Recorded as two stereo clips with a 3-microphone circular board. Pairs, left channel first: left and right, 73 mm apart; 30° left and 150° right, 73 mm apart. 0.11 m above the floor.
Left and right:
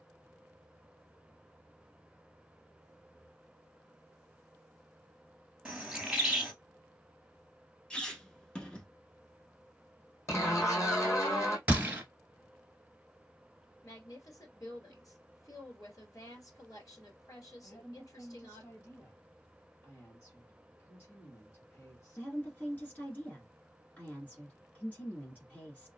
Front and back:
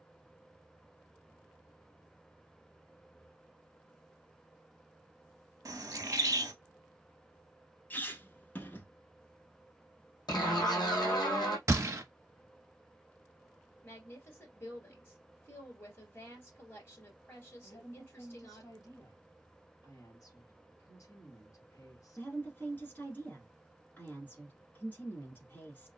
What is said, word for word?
Magnificent buildings filled with a vast collection of precious and interesting objects. I answered, continuing to pace. I haven't the faintest idea, I answered, continuing to pace.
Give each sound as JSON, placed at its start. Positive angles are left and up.
{"t": 5.7, "sound": "a bird", "azimuth_deg": -170, "distance_m": 1.0}
{"t": 7.9, "sound": "a squeak", "azimuth_deg": 30, "distance_m": 0.8}
{"t": 10.3, "sound": "a zipper", "azimuth_deg": 40, "distance_m": 1.4}
{"t": 11.7, "sound": "a gunshot", "azimuth_deg": -150, "distance_m": 0.9}
{"t": 13.8, "sound": "a woman speaking", "azimuth_deg": 75, "distance_m": 2.5}
{"t": 17.6, "sound": "a woman speaking", "azimuth_deg": 50, "distance_m": 2.0}
{"t": 22.2, "sound": "a woman speaking", "azimuth_deg": 55, "distance_m": 1.3}